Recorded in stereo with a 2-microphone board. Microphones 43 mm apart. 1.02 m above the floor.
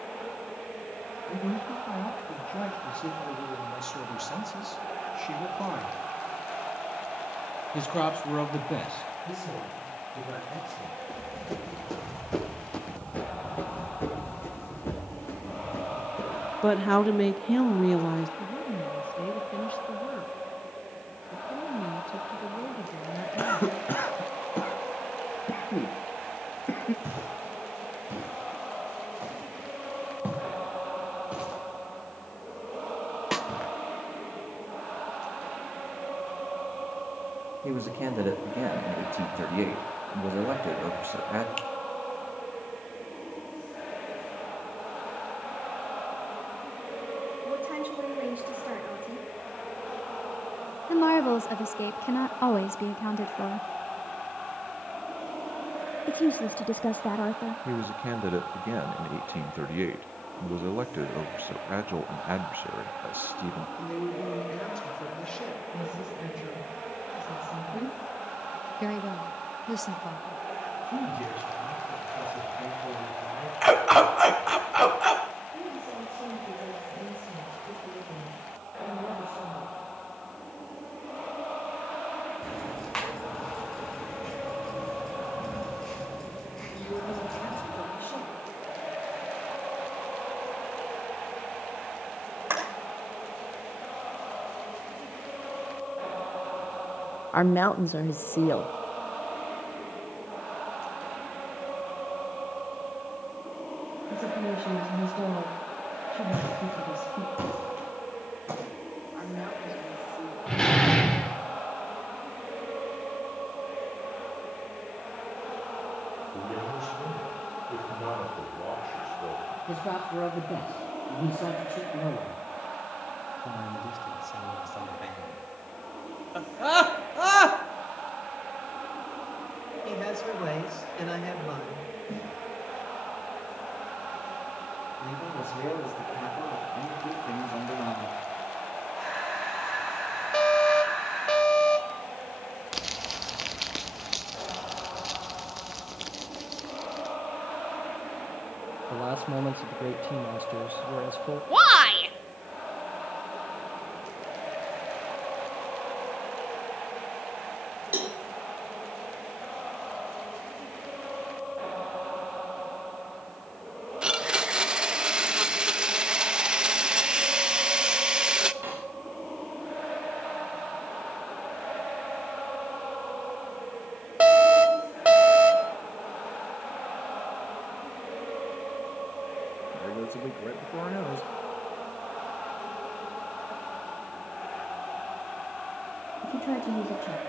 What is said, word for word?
We will go out and judge as if we were in less sober senses, she replied. His crops were of the best. His soil were excellent. But how to make him realize the woman will say to finish the work? The family took to the road again that night. He was a candidate again in eighteen thirty-eight and was elected over Sir Adam. What time shall we arrange to start, Elsie? The marvels of escape cannot always be accounted for. It's useless to discuss that, Arthur. He was a candidate again in eighteen thirty-eight and was elected over so agile an adversary as Stephen. They will be an announcement from the ship. Missus Edger. Something? Very well. Listen, Father. Do, dear child, the professor thankfully replied. He has also possessed instinct with living and never slumber. You will be an announcement from the ship. Our mountains are his seal. It's a pollution to his dog. She wants to keep with his feet. Our mountains are his seal. The wind was winning, with none of the watchers spoken. His crops were of the best, and he sought to cheat no one. Far in the distance sounded a summer band. Ah! Ah! He has her ways, and I have mine. Lincoln was hailed as the capper of any good things on the realm. The last moments of the great Tea Masters were as full. Why? There goes a week right before our nose. If you try to use a chuck,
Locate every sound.
1.3 s a man speaking: 55° left (ahead or behind), 2.5 m; by 6.0 s 25° right (ahead or behind), 2.5 m
7.7 s a man speaking: 25° left (ahead or behind), 1.4 m
9.2 s a man speaking: 5° right (ahead or behind), 5 m
11.1 s running footsteps: 10° right (ahead or behind), 3.5 m; by 16.5 s 80° left, 5 m
16.6 s a woman speaking: 10° left (ahead or behind), 0.5 m
18.4 s a woman speaking: 30° left (ahead or behind), 1.0 m
23.4 s a cough: 50° left (ahead or behind), 1.0 m
27.0 s footsteps: 80° right, 5.5 m; by 33.7 s 10° right (ahead or behind), 6 m
33.3 s a snare drum: 10° right (ahead or behind), 0.9 m
37.6 s a man speaking: 65° right (ahead or behind), 1.9 m
41.6 s a finger snap: 25° left (ahead or behind), 1.0 m
47.4 s a woman speaking: 45° right (ahead or behind), 3.5 m
50.9 s a woman speaking: 80° left, 0.5 m
56.1 s a woman speaking: 40° left (ahead or behind), 0.6 m
57.6 s a man speaking: 50° right (ahead or behind), 0.6 m
63.8 s a woman speaking: 20° left (ahead or behind), 3.5 m
65.7 s a woman speaking: 20° right (ahead or behind), 10 m
68.8 s a woman speaking: 5° left (ahead or behind), 0.9 m
70.8 s a man speaking: 40° right (ahead or behind), 9 m
73.6 s a dog barking: 10° right (ahead or behind), 2 m
75.5 s a woman speaking: 60° right (ahead or behind), 4.5 m
82.4 s ticking: 10° left (ahead or behind), 7.5 m
86.7 s a woman speaking: 50° left (ahead or behind), 3 m
92.5 s a clap: 70° right (ahead or behind), 7.5 m
97.3 s a woman speaking: 60° left (ahead or behind), 0.5 m
104.1 s a woman speaking: 60° right (ahead or behind), 2.0 m
106.3 s footsteps: 60° right (ahead or behind), 4.5 m; by 108.7 s 75° right (ahead or behind), 3.5 m
109.1 s a woman speaking: 25° right (ahead or behind), 3.5 m
110.5 s a door slam: 15° left (ahead or behind), 2.5 m
116.3 s a man speaking: centre (ahead or behind), 5 m
119.7 s a man speaking: 40° left (ahead or behind), 1.8 m
123.4 s a man speaking: centre (ahead or behind), 3 m
126.3 s a scream: 5° left (ahead or behind), 1.9 m
129.8 s a man speaking: 15° left (ahead or behind), 4 m
132.1 s a snare drum: 70° left (ahead or behind), 3.5 m
135.0 s a man speaking: 65° left (ahead or behind), 3 m
138.9 s breathing: centre (ahead or behind), 9.5 m
140.3 s an alarm: 20° left (ahead or behind), 1.3 m
142.7 s crumpling: 5° right (ahead or behind), 0.6 m
148.9 s a man speaking: 40° right (ahead or behind), 0.6 m
151.5 s a shout: 15° right (ahead or behind), 0.7 m
157.9 s a cowbell: 55° right (ahead or behind), 1.9 m
164.0 s a blender: 20° right (ahead or behind), 0.6 m
168.6 s a snare drum: 60° right (ahead or behind), 7 m
174.2 s an alarm: 35° right (ahead or behind), 1.2 m
179.7 s a man speaking: 60° left (ahead or behind), 0.8 m
186.2 s a woman speaking: 75° left (ahead or behind), 1.4 m